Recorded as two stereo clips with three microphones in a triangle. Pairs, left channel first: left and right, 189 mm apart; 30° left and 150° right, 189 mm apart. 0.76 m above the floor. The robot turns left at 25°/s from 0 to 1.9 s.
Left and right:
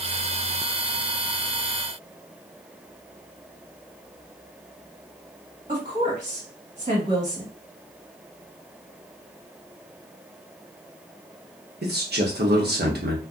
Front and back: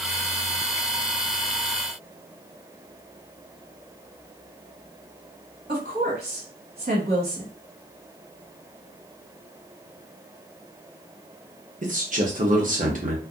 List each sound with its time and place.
5.7 s a woman speaking: 125° right, 1.6 m
11.8 s a man speaking: 110° right, 0.9 m